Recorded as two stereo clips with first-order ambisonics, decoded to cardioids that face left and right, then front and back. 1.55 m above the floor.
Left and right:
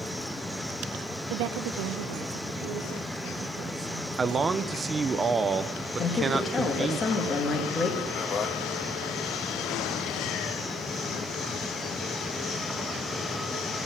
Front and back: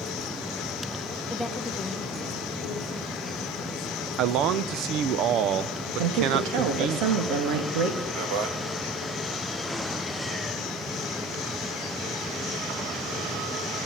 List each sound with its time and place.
1.3 s a woman speaking: 90° right, 0.5 m; by 4.1 s 70° right, 2 m
4.2 s a man speaking: 155° right, 0.6 m
6.0 s a woman speaking: 165° left, 2 m
8.1 s a man speaking: 155° left, 1.6 m